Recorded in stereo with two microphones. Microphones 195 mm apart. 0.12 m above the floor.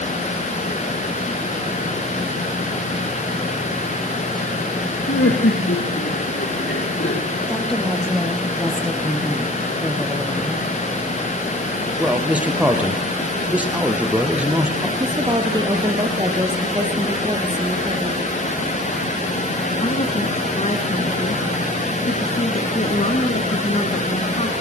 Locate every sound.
5.1 s laughter: 75° left (ahead or behind), 6 m; by 7.3 s 70° left (ahead or behind), 5 m
7.5 s a woman speaking: 5° left (ahead or behind), 4.5 m
12.0 s a man speaking: 5° right (ahead or behind), 3 m
15.0 s a woman speaking: 20° right (ahead or behind), 2.5 m
19.8 s a woman speaking: 35° left (ahead or behind), 2.0 m